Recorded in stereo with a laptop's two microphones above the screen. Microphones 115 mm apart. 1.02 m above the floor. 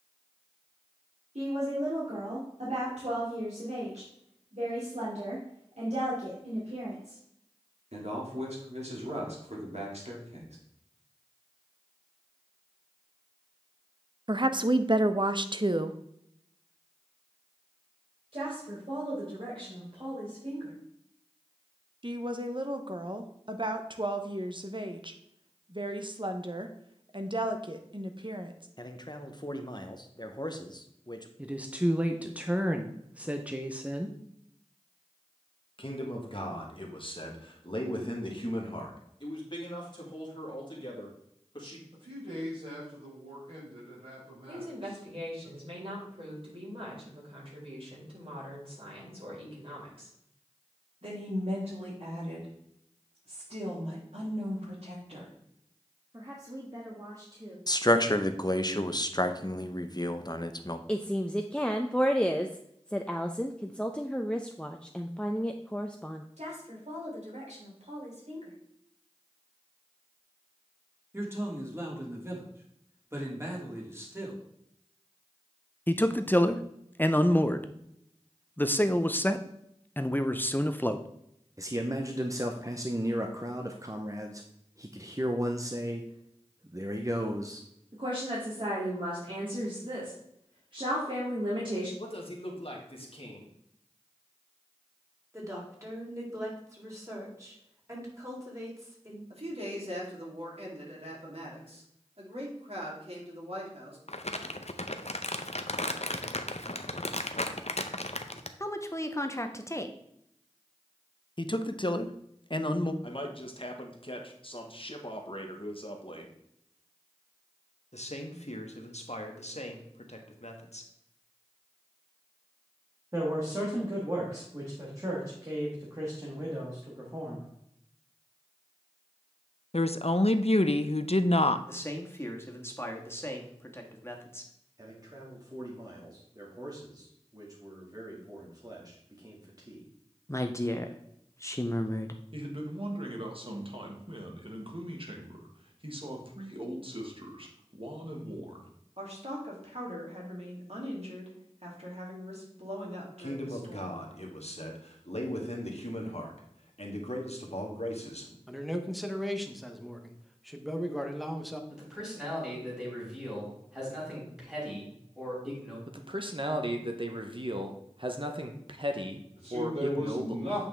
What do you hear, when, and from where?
1.4 s a woman speaking: 80° right, 2.5 m
7.9 s a man speaking: 70° right (ahead or behind), 2.5 m
14.3 s a woman speaking: 45° right (ahead or behind), 0.7 m
18.3 s a woman speaking: 55° right (ahead or behind), 3.5 m
22.0 s a woman speaking: 45° right (ahead or behind), 0.7 m
28.8 s a man speaking: 40° left (ahead or behind), 0.8 m
31.4 s a woman speaking: 10° right (ahead or behind), 0.5 m
35.8 s a man speaking: 45° left (ahead or behind), 1.4 m
39.2 s a man speaking: 45° left (ahead or behind), 1.9 m
41.9 s a man speaking: 60° right (ahead or behind), 4 m
44.5 s a woman speaking: 55° right (ahead or behind), 4.5 m
51.0 s a woman speaking: 70° right (ahead or behind), 4.5 m
56.1 s a woman speaking: 35° right (ahead or behind), 1.6 m
57.7 s a man speaking: 35° left (ahead or behind), 0.8 m
60.9 s a woman speaking: 10° left (ahead or behind), 0.6 m
66.4 s a woman speaking: 80° right, 3.5 m
71.1 s a man speaking: 25° right (ahead or behind), 2.5 m
75.9 s a man speaking: 15° left (ahead or behind), 0.6 m
81.6 s a man speaking: 30° right (ahead or behind), 0.7 m
87.9 s a woman speaking: 50° right (ahead or behind), 2.5 m
92.0 s a man speaking: 55° left (ahead or behind), 1.6 m
95.3 s a woman speaking: 25° right (ahead or behind), 3.5 m
99.3 s a man speaking: 60° right (ahead or behind), 3 m
104.1 s crumpling: 70° left (ahead or behind), 0.6 m
108.6 s a woman speaking: 25° left (ahead or behind), 0.8 m
111.4 s a man speaking: 45° left (ahead or behind), 0.7 m
113.0 s a man speaking: 50° left (ahead or behind), 1.3 m
117.9 s a man speaking: 75° left (ahead or behind), 1.2 m
123.1 s a man speaking: 25° right (ahead or behind), 1.3 m
129.7 s a woman speaking: 60° left (ahead or behind), 0.5 m
131.7 s a man speaking: 20° left (ahead or behind), 1.5 m
134.8 s a man speaking: 35° right (ahead or behind), 2.0 m
140.3 s a woman speaking: 25° left (ahead or behind), 0.6 m
142.3 s a man speaking: 50° right (ahead or behind), 1.5 m
149.0 s a woman speaking: 65° right (ahead or behind), 2.5 m
153.2 s a man speaking: 70° left (ahead or behind), 1.4 m
158.5 s a man speaking: centre (ahead or behind), 0.7 m
161.7 s a man speaking: 5° right (ahead or behind), 3.5 m
165.9 s a man speaking: 50° right (ahead or behind), 0.8 m
169.4 s a man speaking: 65° right (ahead or behind), 4.5 m